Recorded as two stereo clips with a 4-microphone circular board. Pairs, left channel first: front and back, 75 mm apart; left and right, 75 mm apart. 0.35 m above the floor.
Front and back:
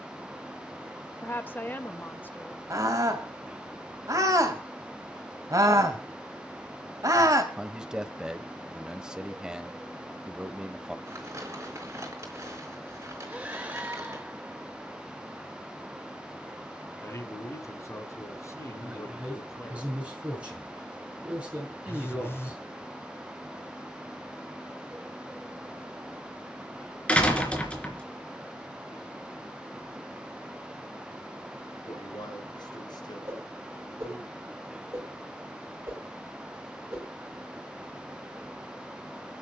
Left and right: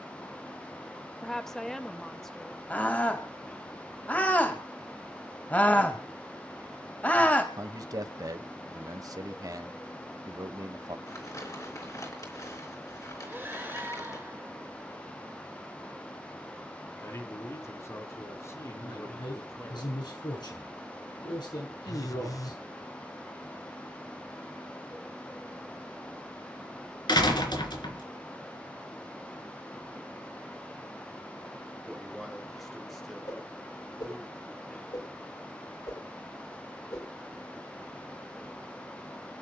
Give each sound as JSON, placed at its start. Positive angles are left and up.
{"t": 1.2, "sound": "a woman speaking", "azimuth_deg": 15, "distance_m": 1.3}
{"t": 2.7, "sound": "a scream", "azimuth_deg": 155, "distance_m": 2.0}
{"t": 7.6, "sound": "a man speaking", "azimuth_deg": -100, "distance_m": 1.4}
{"t": 11.1, "sound": "crumpling", "azimuth_deg": 130, "distance_m": 4.0}
{"t": 13.2, "sound": "breathing", "azimuth_deg": -125, "distance_m": 1.3}
{"t": 17.0, "sound": "a man speaking", "azimuth_deg": 45, "distance_m": 2.5}
{"t": 18.8, "sound": "a man speaking", "azimuth_deg": 105, "distance_m": 7.0}
{"t": 21.9, "sound": "a phone buzzing", "azimuth_deg": 55, "distance_m": 1.1}
{"t": 27.1, "sound": "a door slam", "azimuth_deg": 75, "distance_m": 3.0}
{"t": 31.9, "sound": "a man speaking", "azimuth_deg": 0, "distance_m": 4.5}
{"t": 33.3, "sound": "a whoosh", "azimuth_deg": 125, "distance_m": 8.0}